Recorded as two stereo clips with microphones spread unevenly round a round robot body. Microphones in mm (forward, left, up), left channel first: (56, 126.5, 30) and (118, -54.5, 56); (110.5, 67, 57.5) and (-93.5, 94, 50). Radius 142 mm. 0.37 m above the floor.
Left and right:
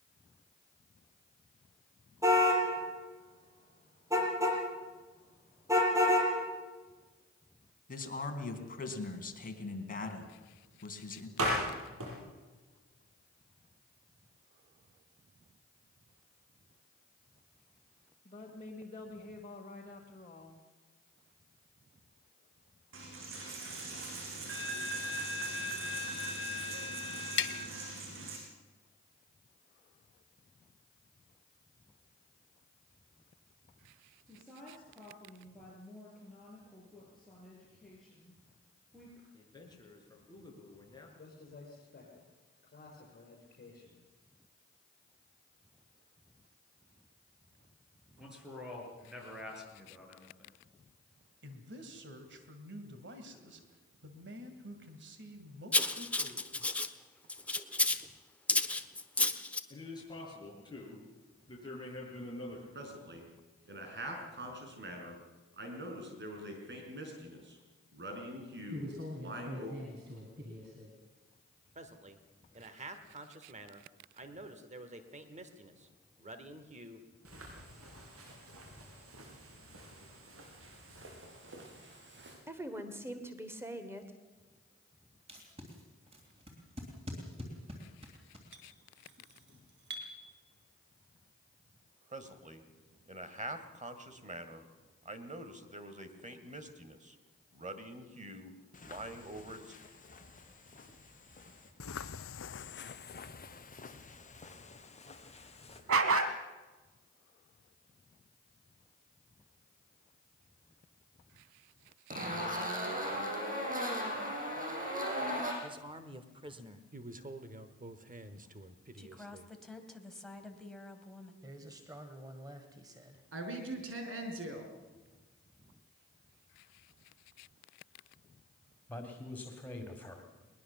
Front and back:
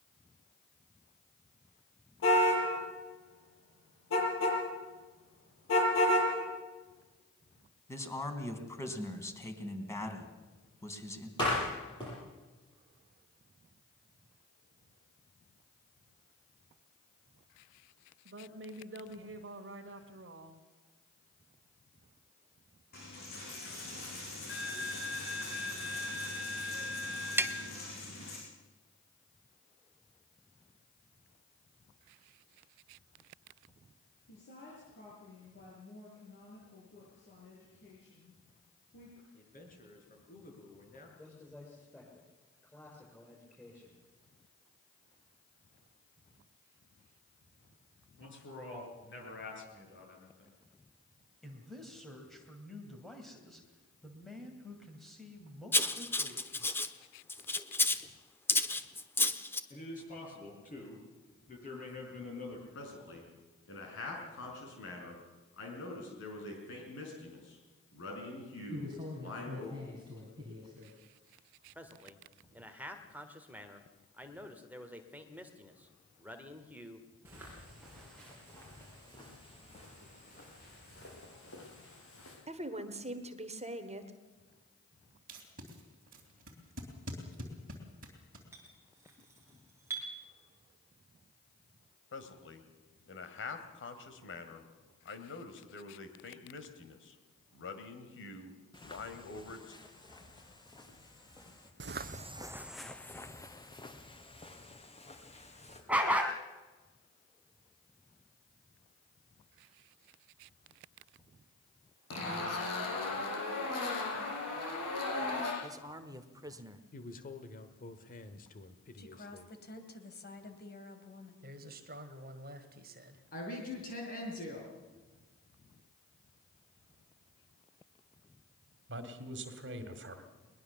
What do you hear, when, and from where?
2.2 s a car horn: 5° left, 6.5 m
7.9 s a man speaking: 70° left, 3.5 m
11.4 s a door slam: 80° right, 7.5 m
18.2 s a woman speaking: 170° left, 1.6 m
22.9 s a dropped coin: 65° right, 5.5 m
27.4 s tapping: 95° left, 1.1 m
34.3 s a woman speaking: 20° left, 7 m
39.3 s a man speaking: 40° left, 6.5 m
41.2 s a man speaking: 75° left, 7 m
48.2 s a man speaking: 15° left, 8 m
51.4 s a man speaking: 100° right, 2.5 m
55.7 s writing: 60° left, 1.3 m
59.7 s a man speaking: 40° left, 7.5 m
62.8 s a man speaking: 50° right, 6 m
68.7 s a man speaking: 115° right, 3 m
71.8 s a man speaking: 110° right, 1.6 m
77.2 s footsteps: 105° right, 6.5 m; by 82.4 s 50° right, 7.5 m
82.5 s a woman speaking: 155° right, 1.5 m
85.3 s tape being pulled: 140° right, 3 m
88.5 s a clink: 110° right, 2.5 m
92.1 s a man speaking: 20° right, 2.5 m
98.7 s footsteps: 60° left, 4 m
101.8 s footsteps: 145° left, 1.0 m; by 105.8 s 50° left, 5 m
105.9 s a dog barking: 105° right, 0.9 m
112.1 s a zipper: 25° right, 6.5 m
115.6 s a man speaking: 130° right, 1.2 m
116.9 s a man speaking: 35° right, 1.4 m
119.0 s a woman speaking: 25° left, 3 m
121.4 s a man speaking: 150° right, 1.7 m
123.3 s a woman speaking: 65° right, 4.5 m
128.9 s a man speaking: 175° right, 2 m